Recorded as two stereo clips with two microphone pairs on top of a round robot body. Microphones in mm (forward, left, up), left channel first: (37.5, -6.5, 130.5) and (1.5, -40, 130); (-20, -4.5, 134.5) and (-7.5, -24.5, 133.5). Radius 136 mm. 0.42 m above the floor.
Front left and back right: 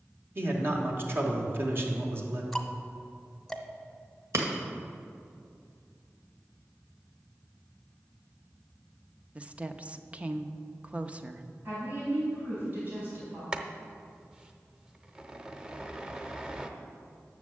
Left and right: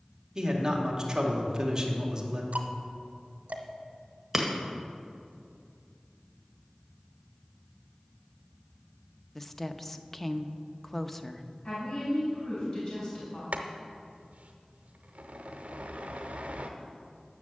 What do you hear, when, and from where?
0.3 s a man speaking: 115° right, 2 m
2.5 s ticking: 45° right, 0.7 m
4.3 s breaking glass: 130° right, 1.8 m
9.3 s a woman speaking: 170° right, 0.8 m
11.7 s a woman speaking: 170° left, 4 m
13.5 s boiling: 60° right, 0.9 m